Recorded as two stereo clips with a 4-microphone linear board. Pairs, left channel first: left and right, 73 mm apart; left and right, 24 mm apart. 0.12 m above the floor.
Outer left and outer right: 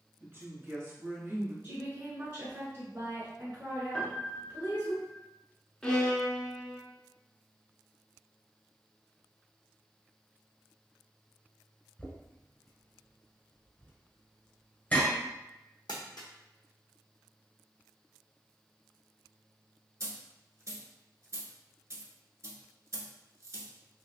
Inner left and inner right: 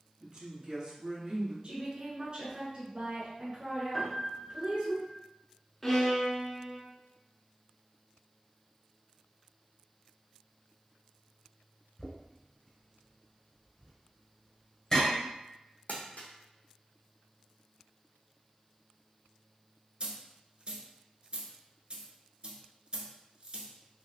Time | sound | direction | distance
0.2 | a woman speaking | 35° right (ahead or behind) | 1.7 m
1.6 | a woman speaking | 30° right (ahead or behind) | 1.2 m
3.9 | a piano | 15° left (ahead or behind) | 0.9 m
5.8 | a violin | 15° left (ahead or behind) | 0.8 m
12.0 | knocking | 25° left (ahead or behind) | 0.9 m
15.9 | crumpling | 80° left | 1.0 m
20.0 | a dropped coin | 45° right (ahead or behind) | 0.7 m